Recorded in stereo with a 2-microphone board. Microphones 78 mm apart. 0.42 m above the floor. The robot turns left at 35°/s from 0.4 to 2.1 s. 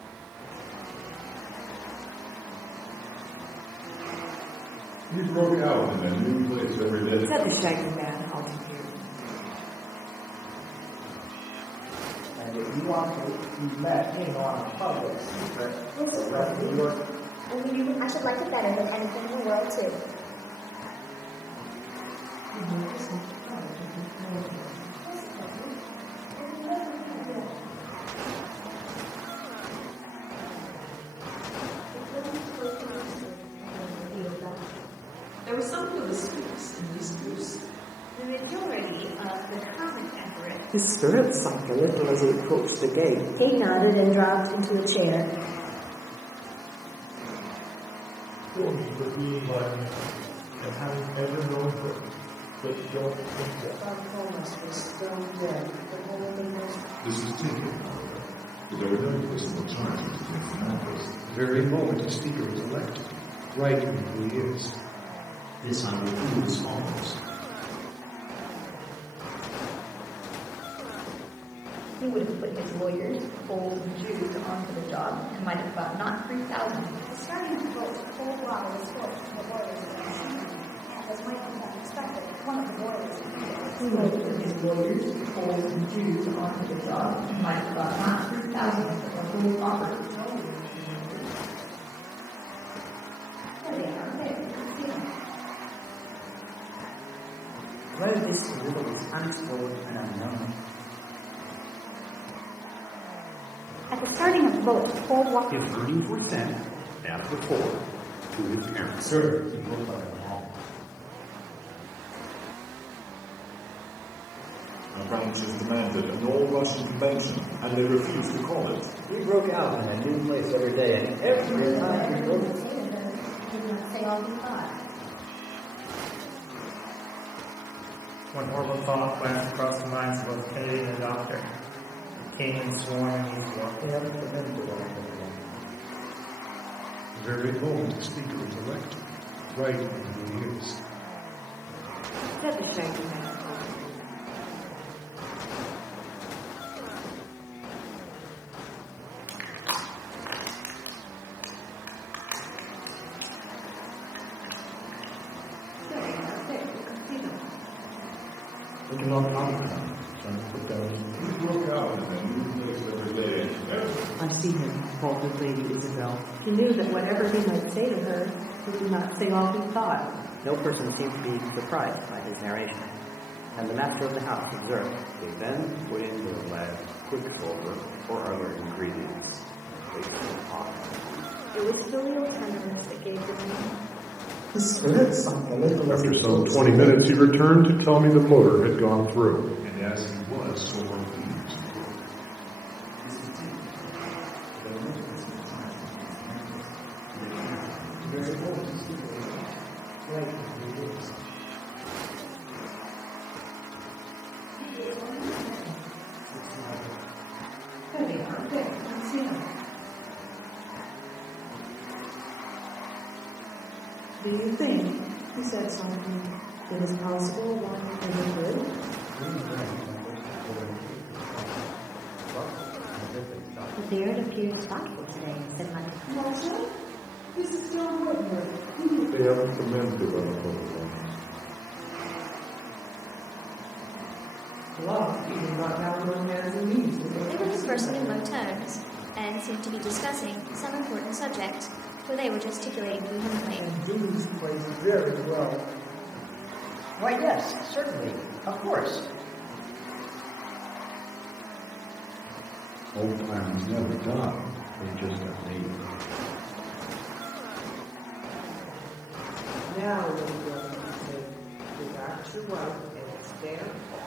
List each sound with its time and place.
5.1 s a man speaking: 30° right (ahead or behind), 3 m
7.2 s a woman speaking: 30° right (ahead or behind), 0.9 m
12.4 s a man speaking: 55° left (ahead or behind), 2.5 m
15.9 s a woman speaking: 25° left (ahead or behind), 1.9 m
18.0 s a woman speaking: 45° left (ahead or behind), 1.1 m
22.5 s a woman speaking: 60° right (ahead or behind), 2.5 m
25.0 s a woman speaking: 55° right (ahead or behind), 1.9 m
31.9 s a woman speaking: 5° left (ahead or behind), 2 m
35.5 s a woman speaking: 5° right (ahead or behind), 4 m
38.2 s a woman speaking: 25° left (ahead or behind), 1.4 m
40.7 s a woman speaking: 35° right (ahead or behind), 0.8 m
43.4 s a woman speaking: 35° left (ahead or behind), 1.0 m
48.5 s a man speaking: 65° left (ahead or behind), 2.5 m
53.8 s a woman speaking: 55° right (ahead or behind), 1.9 m
57.0 s a man speaking: 75° left (ahead or behind), 3.5 m
61.3 s a man speaking: 10° left (ahead or behind), 1.5 m
65.6 s a man speaking: 45° left (ahead or behind), 3 m
72.0 s a woman speaking: 15° left (ahead or behind), 1.7 m
77.0 s a woman speaking: 35° left (ahead or behind), 2 m
83.8 s a woman speaking: 50° left (ahead or behind), 2.5 m
90.0 s a woman speaking: 45° right (ahead or behind), 1.7 m
93.6 s a woman speaking: 35° left (ahead or behind), 3.5 m
97.9 s a man speaking: 30° left (ahead or behind), 1.4 m
103.9 s a woman speaking: 25° right (ahead or behind), 0.9 m
105.5 s a man speaking: 20° left (ahead or behind), 0.9 m
109.0 s a man speaking: 55° left (ahead or behind), 2.5 m
114.9 s a man speaking: 40° right (ahead or behind), 1.0 m
119.1 s a man speaking: 35° right (ahead or behind), 1.4 m
121.4 s a woman speaking: 50° left (ahead or behind), 2 m
128.3 s a man speaking: 30° left (ahead or behind), 1.6 m
133.8 s a man speaking: 30° left (ahead or behind), 1.6 m
137.2 s a man speaking: 15° right (ahead or behind), 1.3 m
142.4 s a woman speaking: 20° right (ahead or behind), 1.1 m
149.3 s crushing: 20° right (ahead or behind), 1.4 m
155.9 s a woman speaking: 15° right (ahead or behind), 1.2 m
158.9 s a man speaking: 20° left (ahead or behind), 1.7 m
161.2 s a man speaking: 55° right (ahead or behind), 3.5 m
164.2 s a woman speaking: 15° right (ahead or behind), 0.8 m
166.4 s a woman speaking: 25° right (ahead or behind), 1.0 m
170.4 s a man speaking: 25° right (ahead or behind), 0.8 m
175.2 s a man speaking: 25° right (ahead or behind), 0.9 m
181.5 s a woman speaking: 15° left (ahead or behind), 0.8 m
184.5 s a woman speaking: 45° right (ahead or behind), 1.6 m
185.9 s a man speaking: 20° left (ahead or behind), 0.9 m
189.6 s a man speaking: 15° right (ahead or behind), 2 m
193.0 s a man speaking: 40° right (ahead or behind), 3.5 m
198.0 s a man speaking: 80° left, 4 m
204.6 s a man speaking: 35° right (ahead or behind), 4 m
207.9 s a woman speaking: 45° left (ahead or behind), 2.5 m
214.2 s a woman speaking: 40° left (ahead or behind), 1.3 m
219.1 s a man speaking: 10° right (ahead or behind), 1.4 m
223.8 s a woman speaking: 20° right (ahead or behind), 0.9 m
226.1 s a woman speaking: 30° left (ahead or behind), 4 m
229.1 s a man speaking: 25° right (ahead or behind), 1.2 m
234.8 s a woman speaking: 5° right (ahead or behind), 1.6 m
237.3 s a woman speaking: 5° right (ahead or behind), 0.9 m
243.6 s a woman speaking: 45° left (ahead or behind), 1.2 m
247.0 s a man speaking: 10° right (ahead or behind), 1.4 m
252.9 s a man speaking: 15° left (ahead or behind), 1.4 m
259.7 s a woman speaking: 15° right (ahead or behind), 1.1 m